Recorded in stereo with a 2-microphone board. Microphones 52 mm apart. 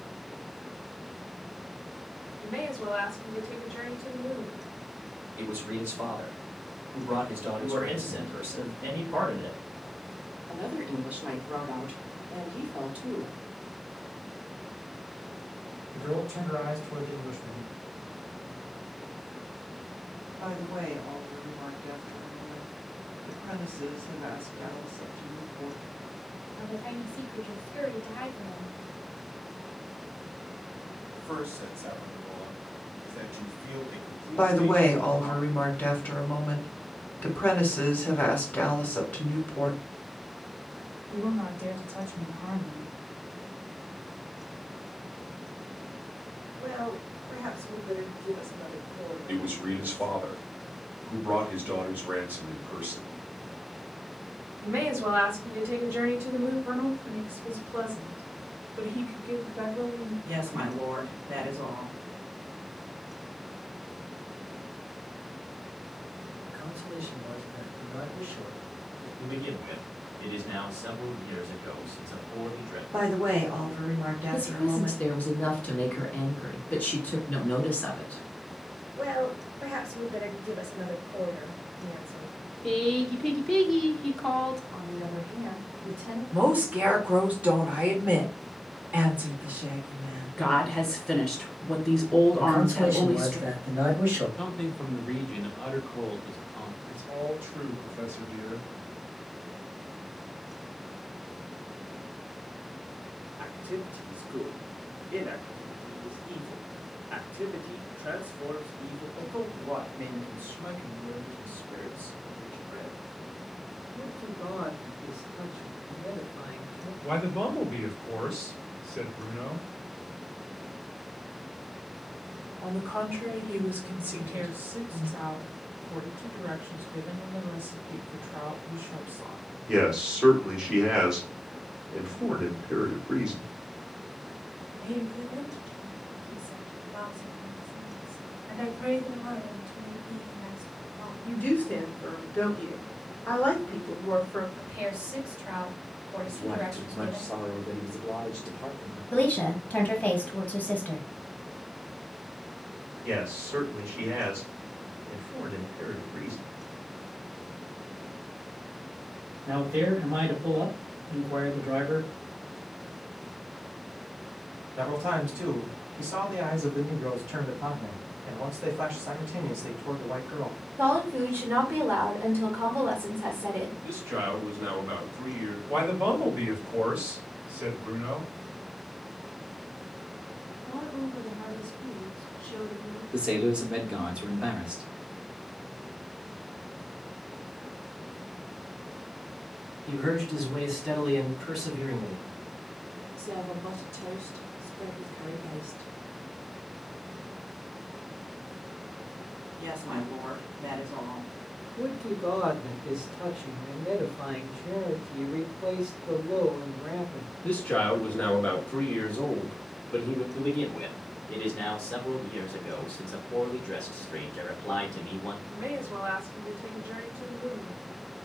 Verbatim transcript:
You may as well ask him to take a journey to the moon. It was Rita's father, who brought his daughter to her innocent person, and he pardoned it. Another English knight rode out, and he fell too. The girl turned her eyes toward the Englishman. By the way, Oliver remarked after a moment, the Prentices have asked Alice up to Newport. How to find the secret of Scurry to hide from them. First, said Savonarola, is that you feel a By the way, Oliver remarked after a moment, the Prentices have asked Alice up to Newport. You will not dare to touch me or harm me. Well, perhaps we better give us another clue. It was Rita's father, who brought his daughter's ransom in person. You may as well ask him to take a journey to the moon, Colonel. Phoenix was pleasant, but he could give Beverly. Yes, my lord, that is all. The consolation was that the night was short. To begin with, it is now several years ago since a poorly dressed. By the way, Oliver remarked after a moment. His presence there was enough to make her angry, but she took no notice of it. Well, perhaps we better give us another quarter, he answered. Piggy, piggy, piggy, he called. On the other hand, Lieutenant... Most scarecrows don't, I admit, answered the Shaggy Man. God has finished what these old the arms have only was that the night was short. Something from the region of utter cold was upon us. It's all true, Professor dear. Activity is good. Inactivity is evil. Activity transforms evil into what? Men can striking religious spirits of rich bread. What for God is such an edifying? Why, the bumblebee, of course, said Bruno. On the contrary, he was conceited. Six trout, forty-two directions given in the recipe for trout and sharp slot. Yes, certainly she has, and for an imperative reason. He impudent, he said, thousand things, and I pray the Lord to make me next fall. You do stand firm, don't you? I like people who are firm. Prepare six trout, forty-two directions given. Much sorrow that he was obliged to part from her. Felicia turned her face towards her sister. Yes, certainly she has, and for an imperative reason. Now, there am I to pull up? Inquired the driver. Several times, too, he saw the eyes of the Negroes turned upon him, and once they flashed simultaneously toward the white girl. Solid food should not be allowed until convalescence has set in. This child was now about three years. Why, the bumblebee, of course, said Bruno. Not over the hardest foods showed me. The sailors and Red Guards were embarrassed. He urged his way steadily and perseveringly. Serve a buttered toast, spread with curry paste. Yes, my lord, that is all. Would to God that his touching and edifying charity replaced the low and rampant. This child was now about three years old, but he would to begin with. It is now several years ago since a poorly dressed stranger replied to me one. You may as well ask him to take a journey to the moon.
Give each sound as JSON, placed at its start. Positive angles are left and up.
{"t": 2.4, "sound": "a woman speaking", "side_deg": -5, "distance_m": 1.5}
{"t": 5.4, "sound": "a man speaking", "side_deg": -40, "distance_m": 1.7}
{"t": 7.6, "sound": "a man speaking", "side_deg": -35, "distance_m": 2.5}
{"t": 10.5, "sound": "a woman speaking", "side_deg": -30, "distance_m": 1.0}
{"t": 15.9, "sound": "a man speaking", "side_deg": -5, "distance_m": 1.6}
{"t": 20.4, "sound": "a woman speaking", "side_deg": -45, "distance_m": 1.8}
{"t": 26.6, "sound": "a woman speaking", "side_deg": 25, "distance_m": 0.9}
{"t": 31.1, "sound": "a man speaking", "side_deg": -50, "distance_m": 1.9}
{"t": 34.4, "sound": "a woman speaking", "side_deg": 30, "distance_m": 1.1}
{"t": 41.1, "sound": "a woman speaking", "side_deg": -45, "distance_m": 1.8}
{"t": 46.6, "sound": "a woman speaking", "side_deg": -60, "distance_m": 1.6}
{"t": 49.3, "sound": "a man speaking", "side_deg": -35, "distance_m": 1.7}
{"t": 54.6, "sound": "a woman speaking", "side_deg": -50, "distance_m": 2.0}
{"t": 56.6, "sound": "a woman speaking", "side_deg": -40, "distance_m": 1.5}
{"t": 60.2, "sound": "a woman speaking", "side_deg": -50, "distance_m": 2.0}
{"t": 66.4, "sound": "a man speaking", "side_deg": -40, "distance_m": 2.5}
{"t": 69.2, "sound": "a man speaking", "side_deg": -65, "distance_m": 2.0}
{"t": 72.9, "sound": "a woman speaking", "side_deg": -45, "distance_m": 1.0}
{"t": 74.3, "sound": "a woman speaking", "side_deg": 30, "distance_m": 1.2}
{"t": 79.0, "sound": "a woman speaking", "side_deg": -60, "distance_m": 2.5}
{"t": 82.6, "sound": "a woman speaking", "side_deg": 5, "distance_m": 0.7}
{"t": 84.7, "sound": "a woman speaking", "side_deg": -40, "distance_m": 1.3}
{"t": 86.3, "sound": "a woman speaking", "side_deg": -30, "distance_m": 1.3}
{"t": 90.4, "sound": "a woman speaking", "side_deg": 10, "distance_m": 1.3}
{"t": 92.4, "sound": "a man speaking", "side_deg": -55, "distance_m": 2.0}
{"t": 94.4, "sound": "a man speaking", "side_deg": 10, "distance_m": 0.7}
{"t": 96.8, "sound": "a man speaking", "side_deg": -45, "distance_m": 2.5}
{"t": 103.4, "sound": "a man speaking", "side_deg": -30, "distance_m": 0.9}
{"t": 109.2, "sound": "a man speaking", "side_deg": -40, "distance_m": 1.8}
{"t": 113.9, "sound": "a man speaking", "side_deg": -20, "distance_m": 1.5}
{"t": 117.0, "sound": "a man speaking", "side_deg": 0, "distance_m": 1.7}
{"t": 122.6, "sound": "a woman speaking", "side_deg": -35, "distance_m": 1.4}
{"t": 124.1, "sound": "a woman speaking", "side_deg": -35, "distance_m": 1.2}
{"t": 129.7, "sound": "a man speaking", "side_deg": -10, "distance_m": 1.0}
{"t": 134.7, "sound": "a woman speaking", "side_deg": -15, "distance_m": 1.6}
{"t": 141.2, "sound": "a woman speaking", "side_deg": 30, "distance_m": 1.5}
{"t": 144.6, "sound": "a woman speaking", "side_deg": -20, "distance_m": 1.6}
{"t": 146.2, "sound": "a man speaking", "side_deg": 0, "distance_m": 1.2}
{"t": 149.1, "sound": "a woman speaking", "side_deg": 30, "distance_m": 0.9}
{"t": 153.0, "sound": "a man speaking", "side_deg": -50, "distance_m": 2.0}
{"t": 159.4, "sound": "a man speaking", "side_deg": -55, "distance_m": 1.4}
{"t": 164.8, "sound": "a man speaking", "side_deg": -45, "distance_m": 1.8}
{"t": 170.8, "sound": "a woman speaking", "side_deg": -45, "distance_m": 1.1}
{"t": 173.8, "sound": "a man speaking", "side_deg": -60, "distance_m": 1.7}
{"t": 175.7, "sound": "a man speaking", "side_deg": -35, "distance_m": 1.8}
{"t": 180.7, "sound": "a woman speaking", "side_deg": 25, "distance_m": 0.9}
{"t": 183.1, "sound": "a man speaking", "side_deg": -20, "distance_m": 0.9}
{"t": 189.9, "sound": "a man speaking", "side_deg": -5, "distance_m": 1.5}
{"t": 193.2, "sound": "a woman speaking", "side_deg": -60, "distance_m": 2.0}
{"t": 199.6, "sound": "a woman speaking", "side_deg": -30, "distance_m": 2.5}
{"t": 201.8, "sound": "a man speaking", "side_deg": -10, "distance_m": 1.0}
{"t": 207.4, "sound": "a man speaking", "side_deg": 30, "distance_m": 1.1}
{"t": 210.3, "sound": "a man speaking", "side_deg": 15, "distance_m": 0.9}
{"t": 215.5, "sound": "a woman speaking", "side_deg": -45, "distance_m": 1.7}